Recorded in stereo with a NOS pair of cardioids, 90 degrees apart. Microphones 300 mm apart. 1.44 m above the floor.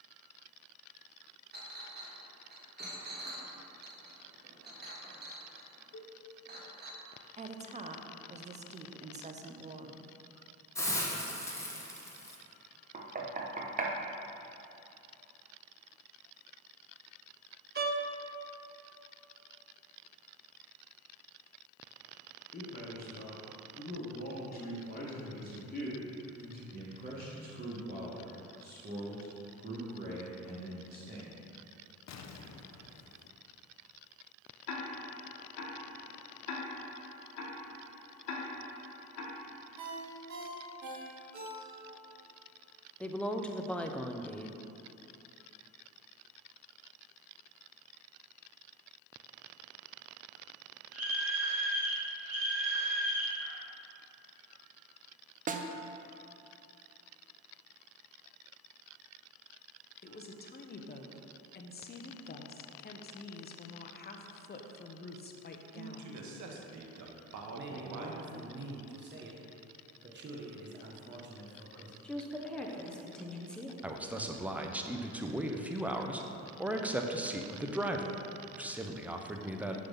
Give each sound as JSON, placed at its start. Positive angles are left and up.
{"t": 1.5, "sound": "a clink", "azimuth_deg": -30, "distance_m": 1.5}
{"t": 5.9, "sound": "a cowbell", "azimuth_deg": 55, "distance_m": 1.3}
{"t": 7.4, "sound": "a woman speaking", "azimuth_deg": -25, "distance_m": 0.7}
{"t": 10.8, "sound": "a hiss", "azimuth_deg": 10, "distance_m": 1.2}
{"t": 12.9, "sound": "knocking", "azimuth_deg": -25, "distance_m": 0.9}
{"t": 17.8, "sound": "a violin", "azimuth_deg": -30, "distance_m": 0.8}
{"t": 22.5, "sound": "a man speaking", "azimuth_deg": 30, "distance_m": 1.5}
{"t": 26.7, "sound": "a man speaking", "azimuth_deg": -25, "distance_m": 1.4}
{"t": 32.1, "sound": "an explosion", "azimuth_deg": 55, "distance_m": 0.6}
{"t": 34.7, "sound": "ticking", "azimuth_deg": 60, "distance_m": 1.3}
{"t": 39.8, "sound": "a ringtone", "azimuth_deg": -65, "distance_m": 1.6}
{"t": 43.0, "sound": "a woman speaking", "azimuth_deg": 5, "distance_m": 0.5}
{"t": 50.9, "sound": "a scream", "azimuth_deg": -50, "distance_m": 1.8}
{"t": 55.5, "sound": "a snare drum", "azimuth_deg": -25, "distance_m": 0.5}
{"t": 60.0, "sound": "a woman speaking", "azimuth_deg": 30, "distance_m": 0.8}
{"t": 65.8, "sound": "a man speaking", "azimuth_deg": -70, "distance_m": 1.2}
{"t": 67.5, "sound": "a man speaking", "azimuth_deg": -35, "distance_m": 1.1}
{"t": 72.0, "sound": "a woman speaking", "azimuth_deg": 5, "distance_m": 0.8}
{"t": 73.8, "sound": "a man speaking", "azimuth_deg": -5, "distance_m": 0.6}